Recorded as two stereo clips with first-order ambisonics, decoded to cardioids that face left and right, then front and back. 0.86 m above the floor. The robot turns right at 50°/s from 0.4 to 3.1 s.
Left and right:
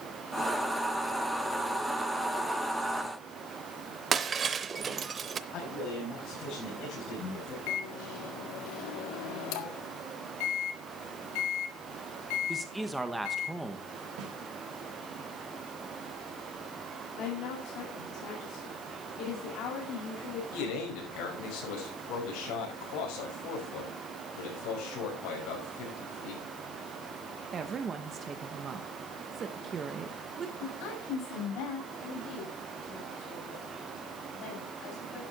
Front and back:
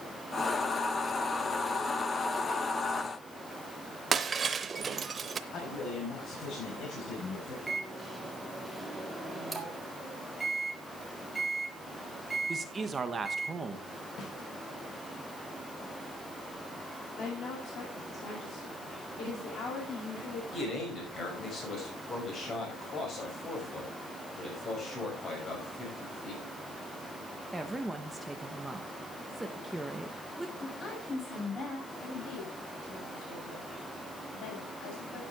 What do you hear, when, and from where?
4.1 s breaking glass: 135° right, 0.6 m
5.5 s a man speaking: 45° left, 4.5 m
7.7 s a microwave: 95° left, 1.8 m
12.5 s a man speaking: 165° right, 1.0 m
14.2 s a snare drum: 60° right, 3.5 m
17.2 s a woman speaking: 55° left, 2.5 m
20.5 s a man speaking: 65° left, 5.5 m
27.5 s a woman speaking: 105° right, 0.8 m
30.6 s a woman speaking: 65° left, 5 m
32.0 s a woman speaking: 40° left, 5.5 m